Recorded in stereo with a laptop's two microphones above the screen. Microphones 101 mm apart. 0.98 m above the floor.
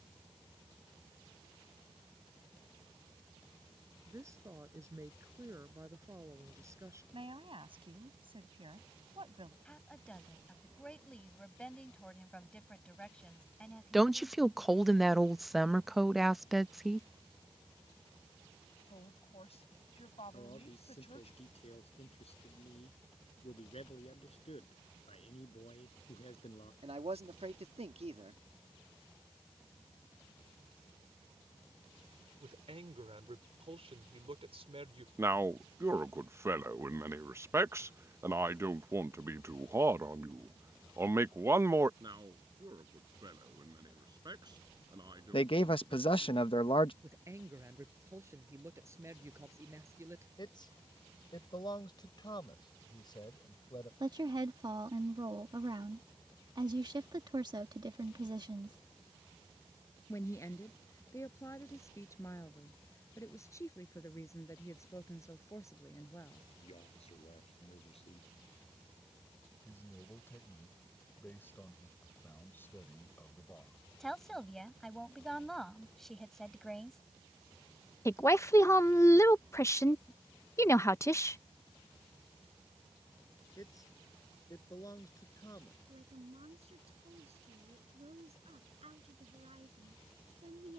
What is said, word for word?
This thought is made clearer by the following discussion. May I ask you, said Pierre, what village? Half a dozen of the great leaves were bending toward him from different directions. And as Don't you feel cold in that old summer coat? asked Betsy. Oh, of course. Your father All these simple the details interested me will be readily understood by any boy who has been lost. And I wasn't afraid to think either. With anger and repulsion, he looked at Smerduk. Now, you're a good fellow in many respects, and I don't want to be too hard on you. I'll make one more... Now, you're a good fellow in many respects, and I don't... They gave us possession of their large... With anger and repulsion, he looked at Smerdukov's emasculate... It's... It belongs to Thomas, he said, and fled up... Let your head fall and roll around as you shift the torso to different positions. When he ended, they applauded his speech mildly, but it was chiefly for the reason that he had spoken so forcibly and well. The officer laughed nervously. His noble technique, based on his profound study of the bar. Tell Sylvia I won't be gone long, she had said to Grace. Take wifely home, little Christian. You know how, Tish. It's... It belongs to Thomas. Where the monster toadstool rose up out of the horizon, then the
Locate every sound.
4.1 s a woman speaking: 30° right (ahead or behind)
7.1 s a woman speaking: 60° right (ahead or behind)
9.7 s a woman speaking: 10° left (ahead or behind)
13.9 s a woman speaking: centre (ahead or behind)
18.9 s a woman speaking: 80° left
20.3 s a man speaking: 80° left
26.8 s a man speaking: 75° right (ahead or behind)
32.4 s a man speaking: 70° right (ahead or behind)
35.2 s a man speaking: 25° right (ahead or behind)
42.0 s a man speaking: 40° right (ahead or behind)
45.3 s a man speaking: 60° left (ahead or behind)
47.0 s a man speaking: 25° right (ahead or behind)
50.4 s a man speaking: 45° left (ahead or behind)
54.0 s a woman speaking: 45° right (ahead or behind)
60.1 s a woman speaking: 30° left (ahead or behind)
66.6 s a man speaking: 85° left
69.7 s a man speaking: 20° left (ahead or behind)
74.0 s a woman speaking: 5° left (ahead or behind)
78.0 s a woman speaking: 30° left (ahead or behind)
83.6 s a man speaking: 35° left (ahead or behind)
85.9 s a woman speaking: 80° right